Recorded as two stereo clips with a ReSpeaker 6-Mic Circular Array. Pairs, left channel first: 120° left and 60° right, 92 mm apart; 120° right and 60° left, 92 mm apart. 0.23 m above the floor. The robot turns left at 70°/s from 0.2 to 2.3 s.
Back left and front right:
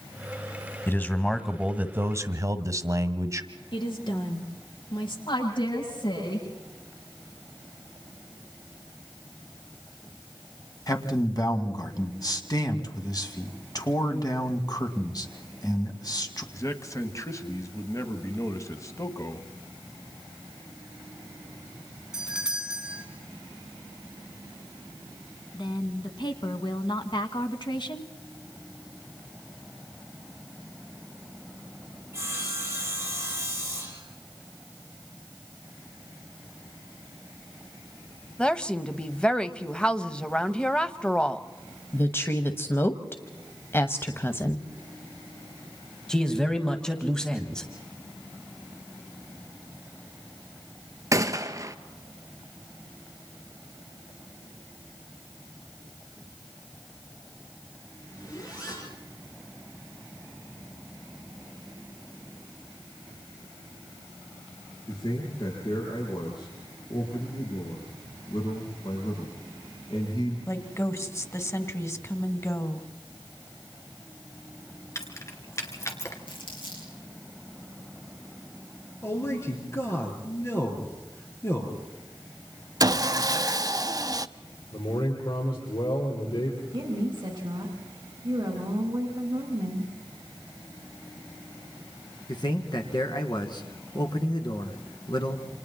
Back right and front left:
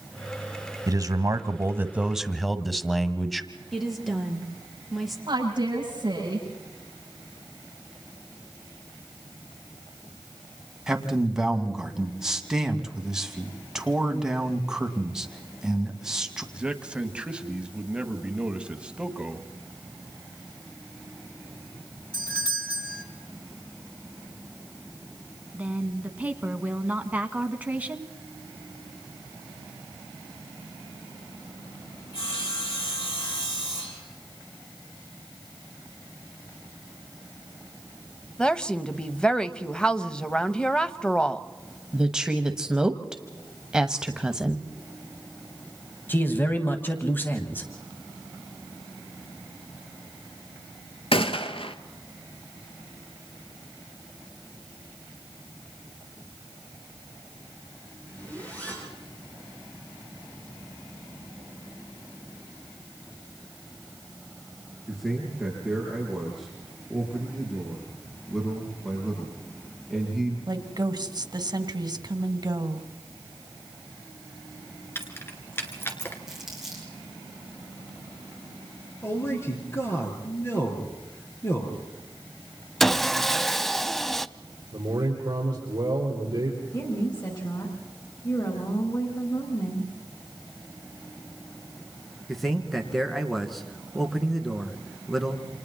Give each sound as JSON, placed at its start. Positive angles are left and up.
{"t": 0.9, "sound": "a man speaking", "azimuth_deg": 70, "distance_m": 1.3}
{"t": 3.7, "sound": "a woman speaking", "azimuth_deg": 150, "distance_m": 4.5}
{"t": 5.3, "sound": "a woman speaking", "azimuth_deg": 95, "distance_m": 8.5}
{"t": 10.9, "sound": "a man speaking", "azimuth_deg": 140, "distance_m": 2.5}
{"t": 16.5, "sound": "a man speaking", "azimuth_deg": 130, "distance_m": 1.4}
{"t": 22.1, "sound": "a doorbell", "azimuth_deg": -140, "distance_m": 3.5}
{"t": 25.5, "sound": "a woman speaking", "azimuth_deg": 130, "distance_m": 1.9}
{"t": 32.1, "sound": "sawing", "azimuth_deg": -120, "distance_m": 6.0}
{"t": 38.4, "sound": "a woman speaking", "azimuth_deg": 180, "distance_m": 0.9}
{"t": 41.9, "sound": "a woman speaking", "azimuth_deg": 130, "distance_m": 1.1}
{"t": 46.1, "sound": "a man speaking", "azimuth_deg": -165, "distance_m": 1.4}
{"t": 51.1, "sound": "a gunshot", "azimuth_deg": -115, "distance_m": 1.1}
{"t": 58.0, "sound": "a zipper", "azimuth_deg": 165, "distance_m": 8.0}
{"t": 64.9, "sound": "a man speaking", "azimuth_deg": 145, "distance_m": 6.0}
{"t": 70.5, "sound": "a woman speaking", "azimuth_deg": 70, "distance_m": 2.0}
{"t": 75.0, "sound": "keys jangling", "azimuth_deg": 175, "distance_m": 2.5}
{"t": 76.3, "sound": "crumpling", "azimuth_deg": 145, "distance_m": 7.5}
{"t": 79.0, "sound": "a man speaking", "azimuth_deg": 180, "distance_m": 4.5}
{"t": 82.8, "sound": "sawing", "azimuth_deg": -35, "distance_m": 0.6}
{"t": 84.7, "sound": "a man speaking", "azimuth_deg": 105, "distance_m": 6.0}
{"t": 86.7, "sound": "a woman speaking", "azimuth_deg": -85, "distance_m": 3.0}
{"t": 92.3, "sound": "a man speaking", "azimuth_deg": 150, "distance_m": 2.5}